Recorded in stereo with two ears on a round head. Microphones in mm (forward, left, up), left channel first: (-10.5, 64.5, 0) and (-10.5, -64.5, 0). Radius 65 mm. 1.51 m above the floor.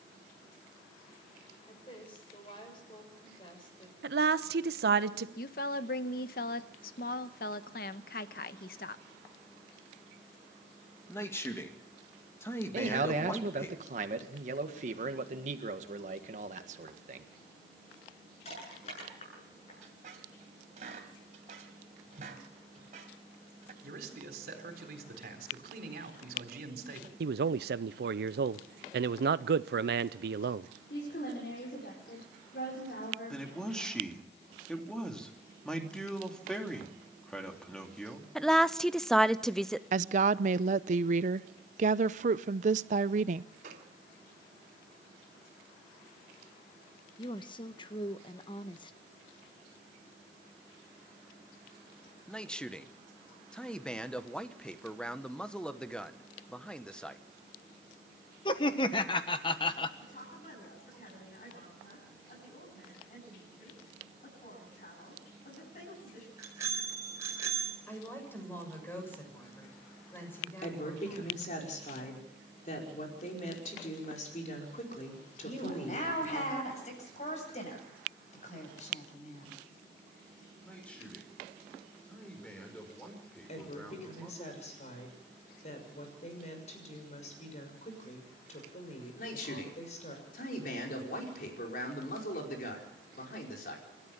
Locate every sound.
1.7 s a woman speaking: 30° left (ahead or behind), 5.5 m
4.0 s a woman speaking: 80° right, 1.1 m
5.4 s a woman speaking: 65° left (ahead or behind), 1.0 m
11.1 s a man speaking: 20° left (ahead or behind), 2.5 m
12.7 s a man speaking: 50° right (ahead or behind), 1.6 m
18.4 s crushing: 40° left (ahead or behind), 8 m
19.8 s a squeak: 50° right (ahead or behind), 2.5 m
23.8 s a man speaking: 70° right (ahead or behind), 3.5 m
27.2 s a man speaking: 75° right (ahead or behind), 0.5 m
30.9 s a woman speaking: 65° left (ahead or behind), 5.5 m
33.3 s a man speaking: 5° left (ahead or behind), 2.5 m
38.4 s a woman speaking: 5° left (ahead or behind), 0.7 m
39.9 s a woman speaking: 50° right (ahead or behind), 0.6 m
43.6 s a gunshot: 55° right (ahead or behind), 3.5 m
47.2 s a woman speaking: 35° left (ahead or behind), 1.0 m
52.3 s a man speaking: 5° left (ahead or behind), 1.0 m
58.5 s laughter: 30° left (ahead or behind), 1.3 m
60.0 s a woman speaking: 50° left (ahead or behind), 9 m
66.4 s a bicycle bell: 20° right (ahead or behind), 4.5 m
67.9 s a woman speaking: 15° left (ahead or behind), 6 m
70.6 s a woman speaking: 50° left (ahead or behind), 5.5 m
75.4 s a woman speaking: 45° left (ahead or behind), 8 m
80.6 s a man speaking: 5° left (ahead or behind), 4.5 m
83.5 s a woman speaking: 50° left (ahead or behind), 6 m
89.2 s a man speaking: 65° left (ahead or behind), 5 m